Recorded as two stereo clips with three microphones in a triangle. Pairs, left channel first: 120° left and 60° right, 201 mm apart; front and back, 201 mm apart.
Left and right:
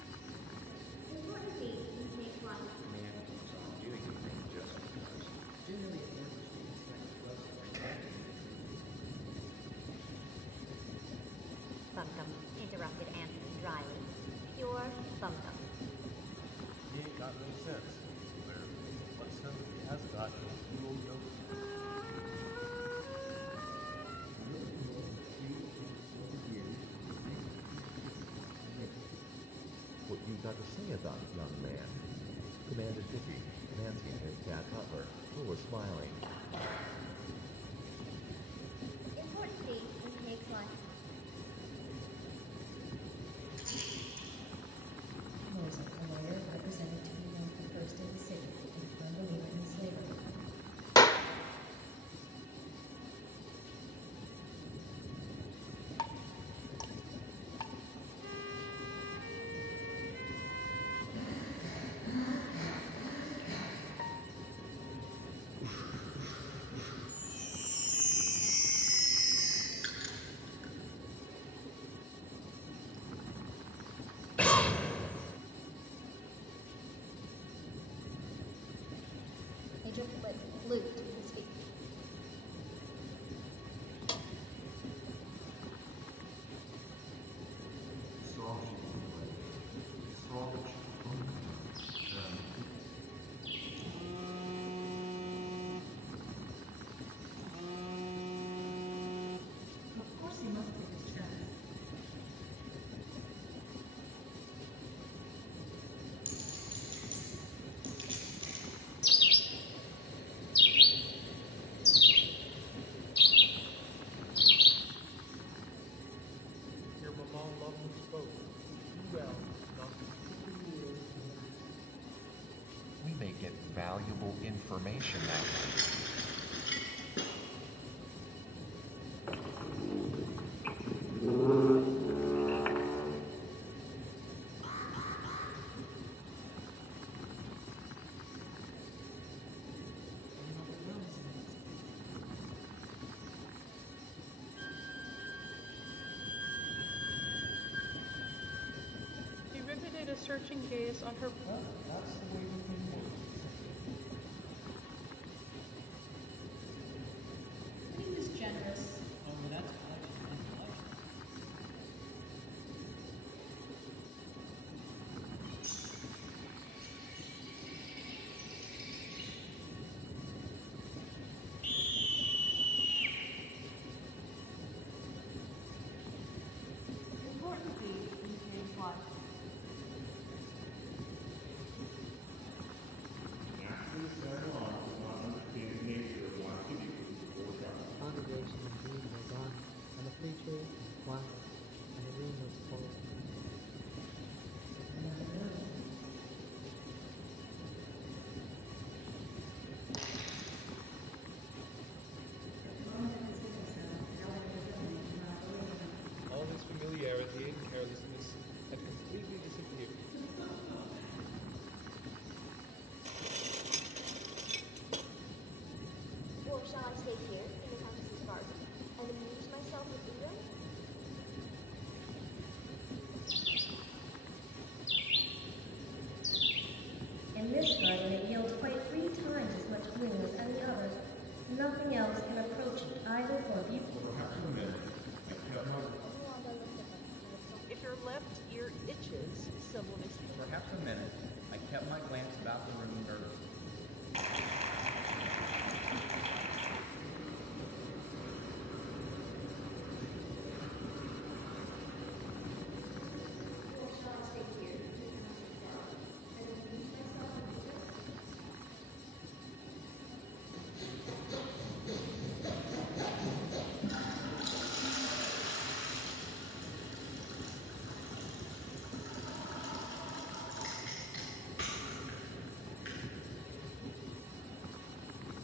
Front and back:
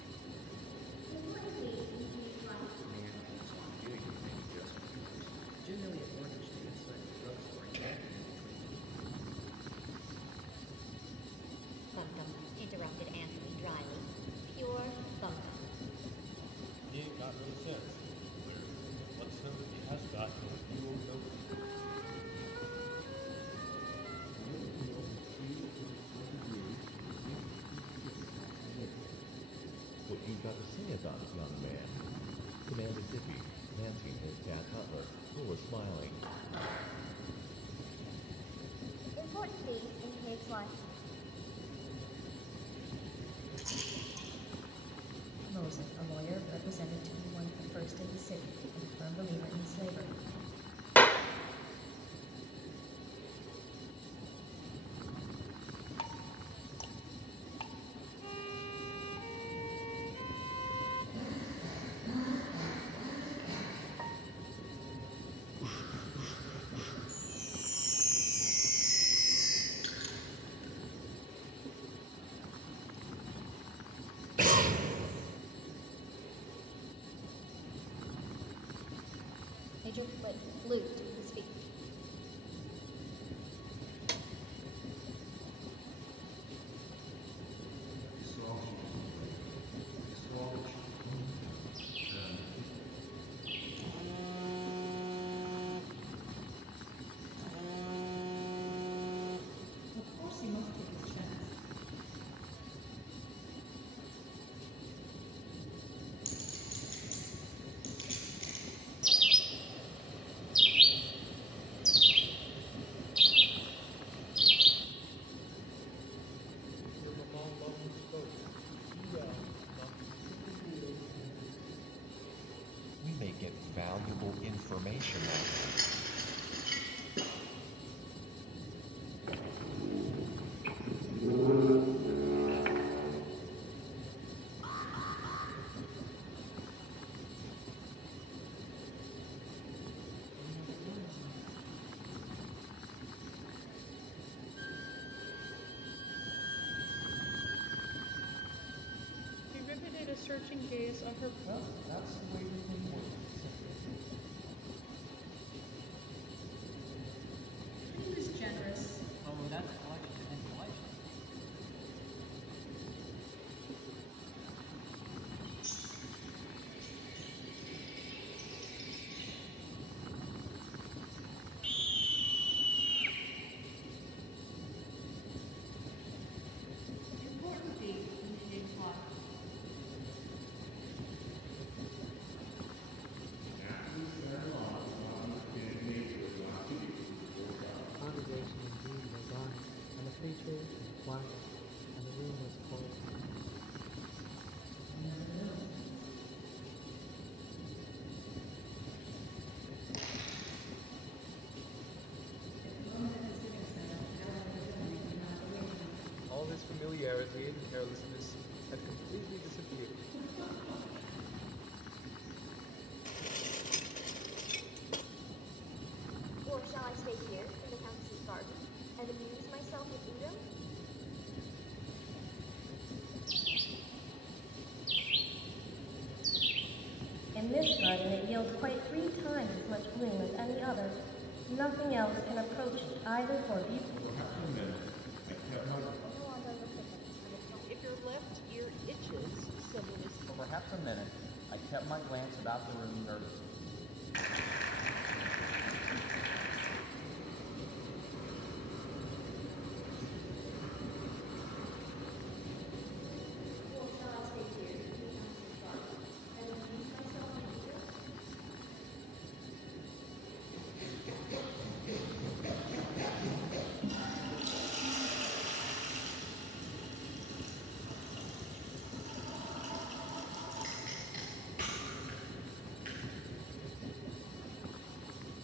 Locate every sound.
1.1 s a woman speaking: 25° left, 4.5 m
2.8 s a man speaking: 140° right, 4.5 m
5.6 s a man speaking: 90° right, 5.5 m
7.7 s whispering: 130° right, 1.5 m
12.0 s a woman speaking: 15° left, 1.5 m
16.9 s a man speaking: 130° right, 2 m
21.5 s a flute: 155° right, 0.7 m
24.4 s a man speaking: 55° right, 2.5 m
30.1 s a man speaking: straight ahead, 1.0 m
36.2 s dishes clattering: 170° left, 6.5 m
39.2 s a woman speaking: 75° right, 1.8 m
43.6 s a rattle: 105° right, 4.5 m
45.5 s a woman speaking: 95° right, 2.5 m
51.0 s a clap: 70° left, 0.9 m
56.0 s dripping: 55° left, 0.7 m
58.2 s a violin: 60° right, 0.8 m
61.1 s breathing: 115° left, 10 m
64.0 s a piano: 110° left, 0.8 m
65.6 s breathing: 90° right, 3 m
67.1 s a chime: 95° left, 7.5 m
69.7 s a crack: 55° right, 5 m
74.4 s an explosion: 160° right, 0.6 m
79.8 s a woman speaking: 120° right, 2 m
84.1 s a snare drum: straight behind, 0.6 m
88.2 s a man speaking: 15° left, 4.5 m
91.8 s a bird: 130° left, 5 m
93.8 s a phone buzzing: 115° right, 0.7 m
99.9 s a woman speaking: 60° right, 5.5 m
106.2 s a clink: 5° left, 7 m
109.0 s a bird: 95° left, 0.5 m
117.0 s a woman speaking: 20° left, 1.6 m
120.3 s a man speaking: 45° left, 5 m
123.0 s a man speaking: 140° right, 1.6 m
125.0 s dishes clattering: 140° left, 3.5 m
129.3 s a squeak: 160° right, 1.5 m
134.6 s an alarm: 65° left, 3 m
140.4 s a woman speaking: 135° right, 4 m
144.6 s a flute: 25° left, 1.6 m
149.5 s a woman speaking: 25° left, 1.2 m
151.4 s a woman speaking: 150° left, 2 m
157.9 s a woman speaking: 15° right, 3.5 m
159.2 s a man speaking: 100° right, 3 m
165.4 s a bird: 20° right, 9.5 m
171.6 s a scream: 85° left, 2.5 m
177.2 s a woman speaking: 45° left, 3 m
183.6 s a man speaking: 10° right, 8.5 m
188.0 s a man speaking: 30° right, 1.0 m
194.9 s a woman speaking: 25° left, 9 m
199.9 s a dropped coin: 45° left, 7.5 m
202.6 s a woman speaking: 40° right, 5.5 m
206.3 s a man speaking: 65° right, 1.2 m
210.0 s a giggle: 125° left, 9 m
213.1 s dishes clattering: 25° right, 0.7 m
216.5 s a woman speaking: 65° left, 1.5 m
223.3 s a bird: 130° left, 0.8 m
227.3 s a woman speaking: 80° right, 2.5 m
233.9 s a man speaking: 35° right, 3 m
236.0 s a woman speaking: 65° left, 1.9 m
237.7 s a woman speaking: 160° right, 1.2 m
240.3 s a man speaking: 65° right, 1.7 m
244.1 s a clap: 5° right, 1.9 m
246.9 s writing: 35° left, 6.5 m
253.7 s a woman speaking: 75° left, 8 m
260.5 s sawing: 50° left, 6.5 m
263.8 s a toilet flushing: 130° left, 5 m
270.6 s a pop: 135° left, 9 m